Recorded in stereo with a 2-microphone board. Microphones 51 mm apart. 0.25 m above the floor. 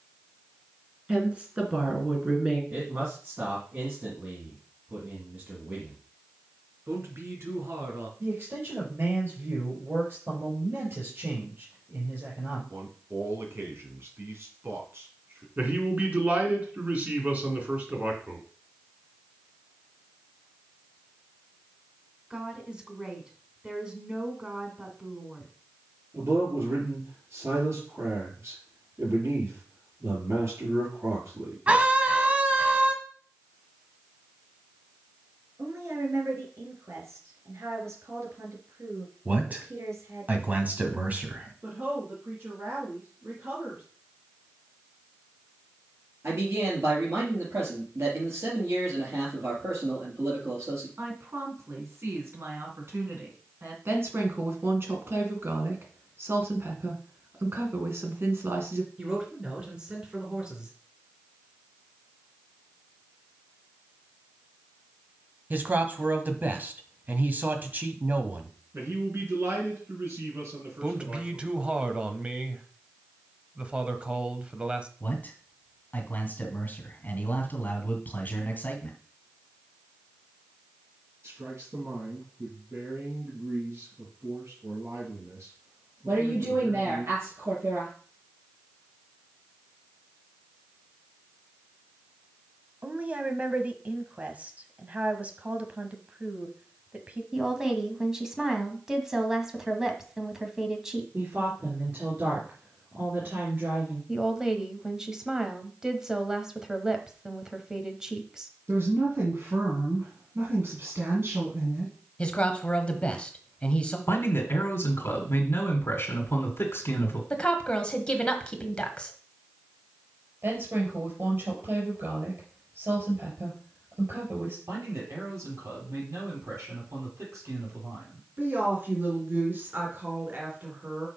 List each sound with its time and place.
1.1 s a woman speaking: 20° right (ahead or behind), 2.5 m
2.7 s a man speaking: 45° right (ahead or behind), 2.5 m
6.9 s a man speaking: 55° right (ahead or behind), 2.5 m
8.2 s a man speaking: 50° right (ahead or behind), 4.5 m
12.7 s a man speaking: 55° right (ahead or behind), 2.5 m
15.6 s a man speaking: 40° right (ahead or behind), 2.5 m
22.3 s a woman speaking: 20° right (ahead or behind), 2 m
26.1 s a man speaking: 65° right (ahead or behind), 5 m
31.7 s a scream: 25° right (ahead or behind), 1.5 m
35.6 s a woman speaking: 70° right (ahead or behind), 3 m
39.2 s a man speaking: 35° right (ahead or behind), 1.9 m
41.6 s a woman speaking: 55° right (ahead or behind), 3 m
46.2 s a man speaking: 65° right (ahead or behind), 5 m
51.0 s a woman speaking: 60° right (ahead or behind), 3 m
53.9 s a woman speaking: 55° right (ahead or behind), 2.5 m
59.0 s a man speaking: 30° right (ahead or behind), 2.5 m
65.5 s a man speaking: 40° right (ahead or behind), 1.2 m
68.7 s a man speaking: 65° right (ahead or behind), 4 m
70.8 s a man speaking: 25° right (ahead or behind), 1.0 m
75.0 s a man speaking: 40° left (ahead or behind), 2 m
81.2 s a man speaking: 60° right (ahead or behind), 5.5 m
86.1 s a woman speaking: 70° right (ahead or behind), 4 m
92.8 s a woman speaking: 30° right (ahead or behind), 1.2 m
97.3 s a woman speaking: 15° right (ahead or behind), 1.5 m
101.1 s a woman speaking: 50° right (ahead or behind), 3.5 m
104.1 s a woman speaking: 10° right (ahead or behind), 1.1 m
108.7 s a woman speaking: 55° right (ahead or behind), 2 m
112.2 s a man speaking: 25° left (ahead or behind), 1.0 m
114.1 s a man speaking: 50° left (ahead or behind), 1.8 m
117.3 s a woman speaking: 20° left (ahead or behind), 1.4 m
120.4 s a woman speaking: 55° right (ahead or behind), 4.5 m
124.7 s a man speaking: 70° right (ahead or behind), 5.5 m
128.4 s a woman speaking: 45° right (ahead or behind), 3 m